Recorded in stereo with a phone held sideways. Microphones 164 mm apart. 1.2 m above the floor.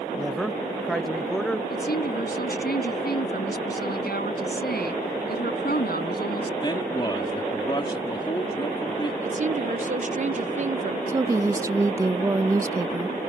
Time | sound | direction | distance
0.2 | a man speaking | 5° left (ahead or behind) | ?
1.7 | a woman speaking | 70° left (ahead or behind) | ?
6.6 | a man speaking | 30° left (ahead or behind) | ?
9.2 | a woman speaking | 50° right (ahead or behind) | ?
11.1 | a woman speaking | 20° right (ahead or behind) | ?